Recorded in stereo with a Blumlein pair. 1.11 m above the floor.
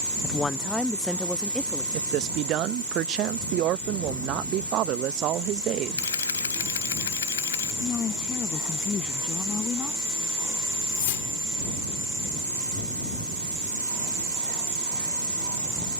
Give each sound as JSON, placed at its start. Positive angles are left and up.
{"t": 0.2, "sound": "a woman speaking", "azimuth_deg": 20}
{"t": 1.9, "sound": "a man speaking", "azimuth_deg": -35}
{"t": 6.0, "sound": "a camera shutter", "azimuth_deg": 65}
{"t": 7.8, "sound": "a woman speaking", "azimuth_deg": 20}
{"t": 10.9, "sound": "a whoosh", "azimuth_deg": 50}